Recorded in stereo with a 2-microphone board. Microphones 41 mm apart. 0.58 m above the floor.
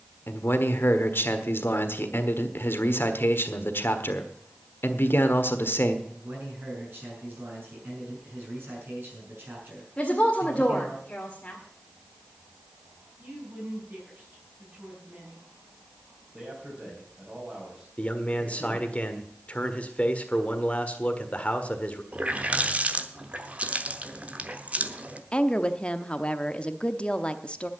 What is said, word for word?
And when he heard her chant these lines, he ended his recitation of the chapter, and began also to sing. When he heard her chant these lines, he ended his recitation of the chapter. There's a vault on the door, Carol snapped. You wouldn't dare the door of men. Day after day, at all hours. The young man sighed again, turned his face for one last look at the house of his... Anger with him, however, is a good deal like the story.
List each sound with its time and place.
0.3 s a man speaking: 60° left (ahead or behind), 1.4 m
6.1 s a man speaking: 55° right (ahead or behind), 6.5 m
10.0 s a woman speaking: 25° left (ahead or behind), 1.9 m
13.2 s a woman speaking: 45° right (ahead or behind), 6 m
16.3 s a man speaking: 30° right (ahead or behind), 4 m
18.0 s a man speaking: 30° left (ahead or behind), 1.5 m
22.1 s a running tap: 35° right (ahead or behind), 0.8 m
25.3 s a woman speaking: 25° left (ahead or behind), 0.7 m